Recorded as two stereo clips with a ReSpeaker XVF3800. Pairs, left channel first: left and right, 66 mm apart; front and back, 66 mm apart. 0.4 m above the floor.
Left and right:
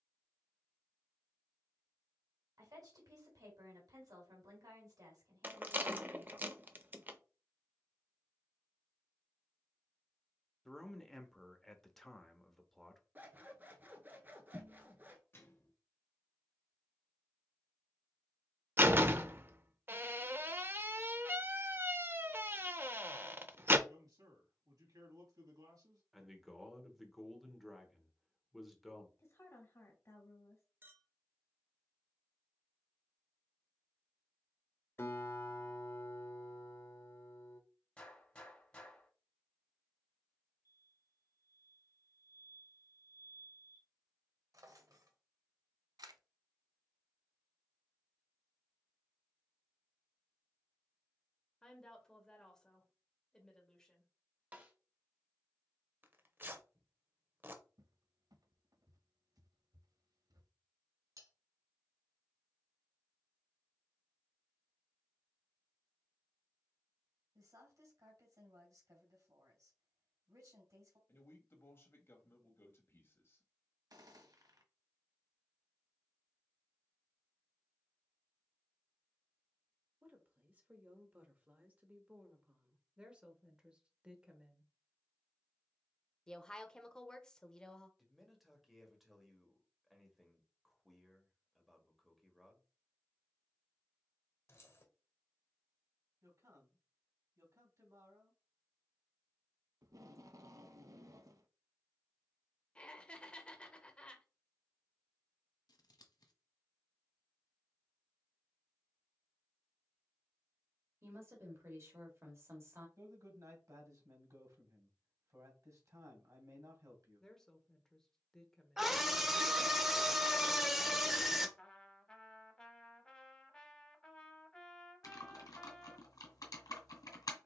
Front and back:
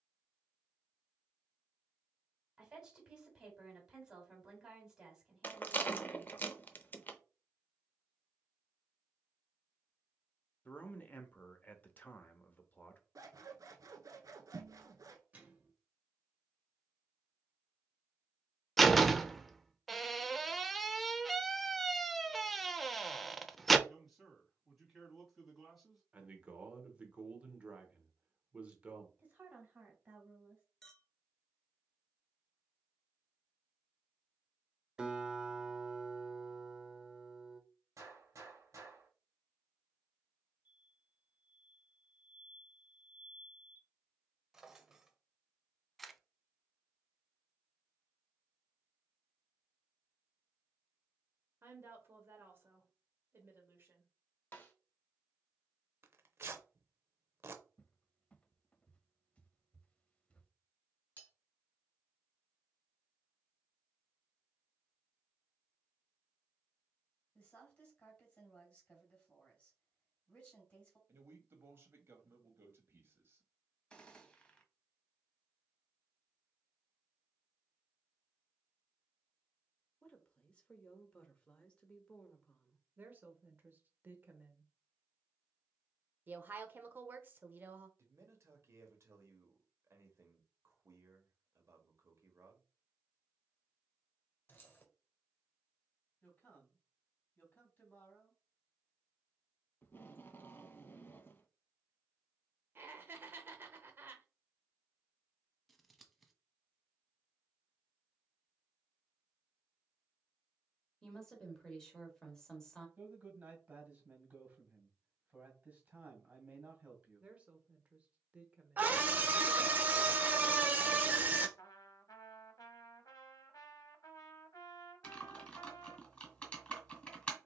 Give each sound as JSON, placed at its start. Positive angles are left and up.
{"t": 2.6, "sound": "a woman speaking", "azimuth_deg": -100, "distance_m": 3.0}
{"t": 5.4, "sound": "a rattle", "azimuth_deg": -45, "distance_m": 0.6}
{"t": 10.7, "sound": "a man speaking", "azimuth_deg": 10, "distance_m": 0.8}
{"t": 13.2, "sound": "scissors", "azimuth_deg": -150, "distance_m": 0.8}
{"t": 15.3, "sound": "a microwave", "azimuth_deg": 125, "distance_m": 1.4}
{"t": 18.8, "sound": "a door slam", "azimuth_deg": -85, "distance_m": 0.5}
{"t": 23.9, "sound": "a man speaking", "azimuth_deg": -90, "distance_m": 2.5}
{"t": 26.1, "sound": "a man speaking", "azimuth_deg": -175, "distance_m": 1.1}
{"t": 29.2, "sound": "a woman speaking", "azimuth_deg": 120, "distance_m": 2.5}
{"t": 30.8, "sound": "a clink", "azimuth_deg": -75, "distance_m": 0.8}
{"t": 35.0, "sound": "a guitar", "azimuth_deg": 110, "distance_m": 1.0}
{"t": 38.0, "sound": "a gunshot", "azimuth_deg": 160, "distance_m": 1.6}
{"t": 40.6, "sound": "an explosion", "azimuth_deg": -115, "distance_m": 1.5}
{"t": 44.5, "sound": "a drawer", "azimuth_deg": -100, "distance_m": 1.0}
{"t": 46.0, "sound": "a camera shutter", "azimuth_deg": -90, "distance_m": 0.5}
{"t": 51.6, "sound": "a woman speaking", "azimuth_deg": 165, "distance_m": 1.6}
{"t": 54.5, "sound": "a snare drum", "azimuth_deg": -35, "distance_m": 1.1}
{"t": 56.0, "sound": "tearing paper", "azimuth_deg": -140, "distance_m": 0.8}
{"t": 57.8, "sound": "a cupboard door", "azimuth_deg": -70, "distance_m": 0.6}
{"t": 61.2, "sound": "cutlery clinking", "azimuth_deg": -65, "distance_m": 2.5}
{"t": 67.3, "sound": "a woman speaking", "azimuth_deg": -70, "distance_m": 3.0}
{"t": 71.1, "sound": "a man speaking", "azimuth_deg": 135, "distance_m": 1.6}
{"t": 73.9, "sound": "a gunshot", "azimuth_deg": -75, "distance_m": 1.0}
{"t": 80.0, "sound": "a woman speaking", "azimuth_deg": -50, "distance_m": 1.0}
{"t": 83.0, "sound": "a woman speaking", "azimuth_deg": -155, "distance_m": 1.1}
{"t": 86.3, "sound": "a woman speaking", "azimuth_deg": 160, "distance_m": 0.9}
{"t": 88.0, "sound": "a man speaking", "azimuth_deg": -175, "distance_m": 1.3}
{"t": 94.5, "sound": "keys jangling", "azimuth_deg": 55, "distance_m": 1.2}
{"t": 96.2, "sound": "a man speaking", "azimuth_deg": -60, "distance_m": 2.5}
{"t": 99.8, "sound": "tape being pulled", "azimuth_deg": -60, "distance_m": 0.6}
{"t": 102.8, "sound": "laughter", "azimuth_deg": 155, "distance_m": 1.2}
{"t": 105.7, "sound": "scissors", "azimuth_deg": 90, "distance_m": 0.8}
{"t": 111.0, "sound": "a woman speaking", "azimuth_deg": -75, "distance_m": 1.8}
{"t": 113.0, "sound": "a man speaking", "azimuth_deg": -115, "distance_m": 2.5}
{"t": 117.2, "sound": "a woman speaking", "azimuth_deg": 160, "distance_m": 0.9}
{"t": 118.8, "sound": "a scream", "azimuth_deg": -170, "distance_m": 0.9}
{"t": 121.6, "sound": "a trumpet", "azimuth_deg": 15, "distance_m": 1.0}
{"t": 125.0, "sound": "typing on a keyboard", "azimuth_deg": 75, "distance_m": 2.0}